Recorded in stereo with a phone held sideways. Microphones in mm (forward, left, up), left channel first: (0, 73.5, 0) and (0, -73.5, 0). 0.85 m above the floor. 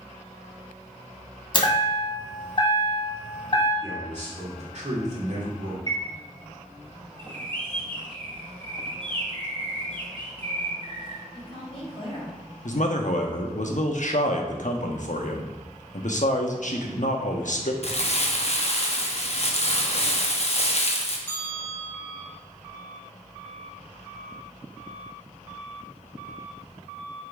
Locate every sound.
1.5 s a chime: 40° left (ahead or behind), 2 m
3.8 s a man speaking: 55° right (ahead or behind), 2 m
5.9 s a chime: 35° left (ahead or behind), 1.8 m
7.2 s a bird: 40° right (ahead or behind), 2.0 m
11.3 s a woman speaking: 40° left (ahead or behind), 3.5 m
12.7 s a man speaking: 65° left (ahead or behind), 1.0 m
17.8 s crumpling: 50° left (ahead or behind), 0.9 m
21.3 s a bell: 15° left (ahead or behind), 2.5 m